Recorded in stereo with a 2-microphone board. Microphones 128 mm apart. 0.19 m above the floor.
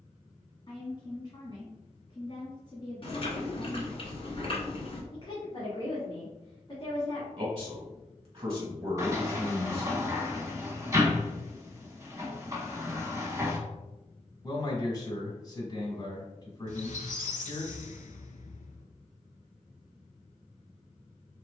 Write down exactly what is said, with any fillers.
I am King Charming, condemned to be a beast for seven years. He couldn't but agree with me, but there was that... Oh, so cursed word, which means... Well, my dear sir, said Danglars to Friggins, here...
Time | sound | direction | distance
0.7 | a woman speaking | 35° left (ahead or behind) | 1.8 m
3.0 | chewing | 45° left (ahead or behind) | 1.4 m
5.1 | a woman speaking | 35° left (ahead or behind) | 1.5 m
7.4 | a man speaking | 30° right (ahead or behind) | 2 m
9.0 | a sliding door | 25° right (ahead or behind) | 1.1 m
14.4 | a man speaking | 30° left (ahead or behind) | 1.5 m
16.7 | a squeak | 80° left | 0.6 m